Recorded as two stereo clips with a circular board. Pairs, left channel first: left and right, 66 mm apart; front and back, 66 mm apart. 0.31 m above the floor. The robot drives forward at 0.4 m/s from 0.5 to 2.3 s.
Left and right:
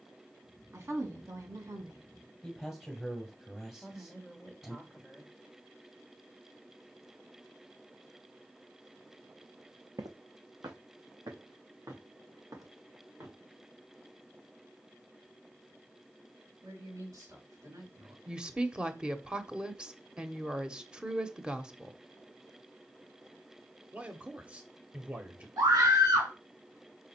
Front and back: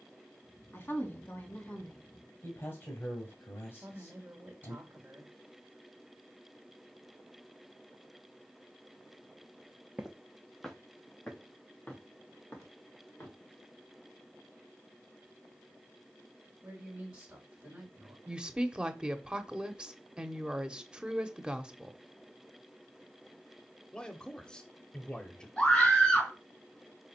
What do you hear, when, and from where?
0.7 s a woman speaking: 55° right, 2 m; by 2.0 s 65° right, 1.9 m
2.4 s a man speaking: 5° right, 1.7 m
3.8 s a woman speaking: 165° right, 1.4 m
10.0 s footsteps: 105° right, 1.1 m; by 13.3 s 55° right, 4 m
16.6 s a man speaking: 105° right, 4 m
18.3 s a woman speaking: 135° right, 0.9 m
23.9 s a man speaking: 55° right, 0.9 m
25.6 s a scream: 75° right, 4 m